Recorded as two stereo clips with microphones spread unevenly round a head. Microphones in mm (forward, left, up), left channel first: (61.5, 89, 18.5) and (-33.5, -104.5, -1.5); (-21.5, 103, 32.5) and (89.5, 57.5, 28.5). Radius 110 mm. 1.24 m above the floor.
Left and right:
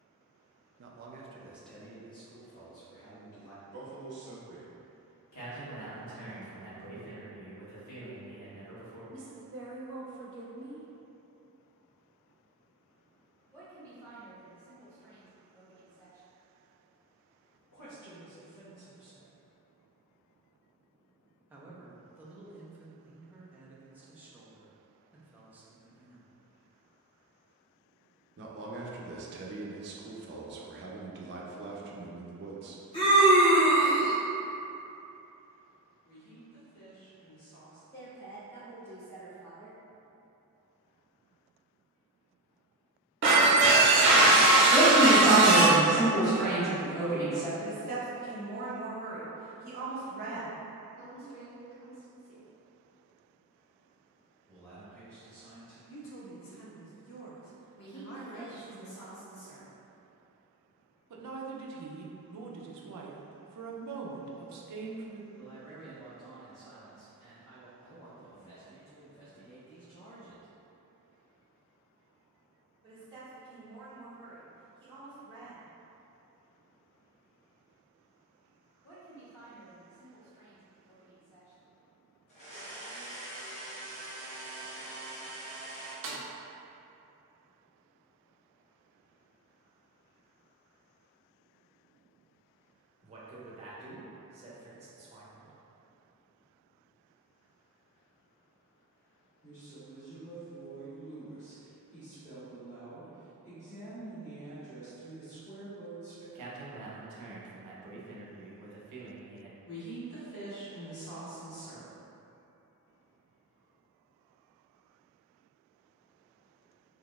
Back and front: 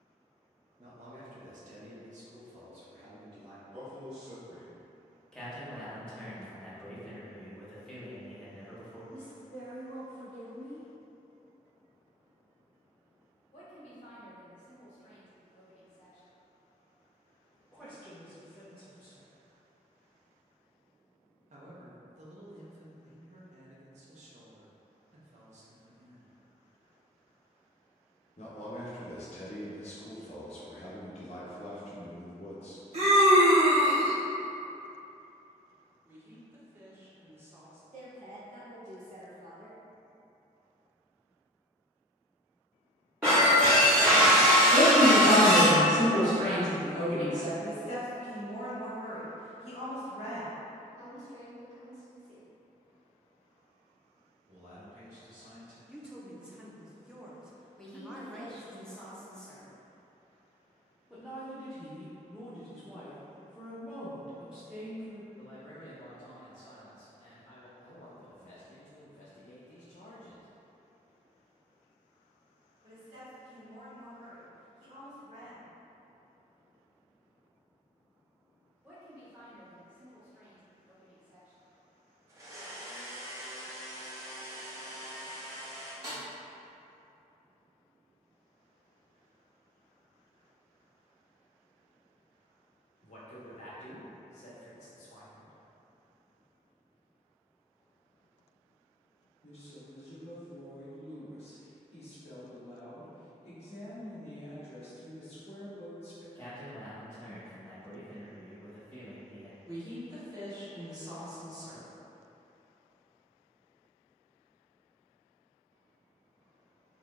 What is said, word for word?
Not long after this, Debbie and the school folks were having delight. Buffalo Subway. Captain Lamb returned from that brief interview with a feeling he had never before. Miss Barry won't forgive me. What can be finer than the simple strength of the section? Question is offensive, sir. However, the little infant leaned her head against his shoulder and fell asleep again. Not long after this, Teddy and his school fellows were having a delightful afternoon in the woods. Reheat the fish and the sauce. There, Pet, that will do, said her father. Simple strains of the opening set. The steps became more and more hurried. He almost ran. Will Adam pay us to sign it? You told me this hand was yours. And I read it in sauce, sir. But neither did he, nor did his wife, for a moment abstain from the... The librarian walked on in silence, and I will I want the professor to investigate these charges. But his steps became more and more hurried. He almost ran. What can be finer than the simple strength of the opening section? What good would that do? Said Fritz the swineherd. Mister Elizabeth Lloyd Lewis, he spelled aloud, examining the address through the square road space. Captain Lamb returned from that brief interview with a feeling he had. Reheat the fish in the sauce and serve.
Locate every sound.
0.8 s a man speaking: 85° right, 0.5 m; by 3.5 s 15° left, 1.5 m
3.6 s a man speaking: 80° right, 1.0 m
5.3 s a man speaking: 75° left, 1.4 m
9.1 s a woman speaking: 155° right, 0.7 m
13.5 s a woman speaking: 150° left, 1.6 m
17.5 s a woman speaking: 75° left, 1.0 m
21.5 s a man speaking: 35° right, 0.6 m
28.4 s a man speaking: 155° right, 0.5 m
32.9 s a scream: 5° right, 1.2 m
36.0 s a woman speaking: 45° left, 1.3 m
37.9 s a woman speaking: 15° right, 1.3 m
43.2 s breaking glass: 100° right, 0.9 m
44.7 s a woman speaking: 10° right, 1.4 m
47.6 s a woman speaking: 165° right, 0.8 m
51.0 s a woman speaking: straight ahead, 1.6 m
54.5 s a man speaking: 25° right, 1.7 m
55.9 s a woman speaking: 60° left, 0.8 m
57.8 s a woman speaking: 75° left, 1.2 m
61.1 s a woman speaking: 110° right, 0.5 m
65.4 s a man speaking: 155° left, 0.7 m
67.8 s a man speaking: 135° left, 0.5 m
72.8 s a woman speaking: 50° right, 1.5 m
78.8 s a woman speaking: 60° left, 1.4 m
82.3 s a blender: 30° left, 0.8 m
86.0 s a snare drum: 95° right, 0.7 m
93.0 s a man speaking: 175° right, 0.7 m
99.4 s a woman speaking: 125° left, 1.6 m
106.3 s a man speaking: 125° right, 0.8 m
109.7 s a woman speaking: 40° left, 1.4 m